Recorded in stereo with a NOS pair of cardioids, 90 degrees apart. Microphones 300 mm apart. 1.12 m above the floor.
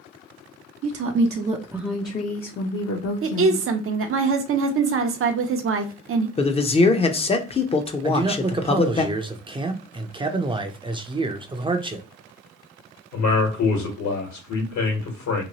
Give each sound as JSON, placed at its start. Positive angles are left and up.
{"t": 0.8, "sound": "a woman speaking", "azimuth_deg": -55, "distance_m": 0.7}
{"t": 3.2, "sound": "a woman speaking", "azimuth_deg": -45, "distance_m": 0.7}
{"t": 6.4, "sound": "a man speaking", "azimuth_deg": 20, "distance_m": 0.6}
{"t": 8.0, "sound": "a man speaking", "azimuth_deg": -15, "distance_m": 0.6}
{"t": 13.1, "sound": "a man speaking", "azimuth_deg": 65, "distance_m": 1.4}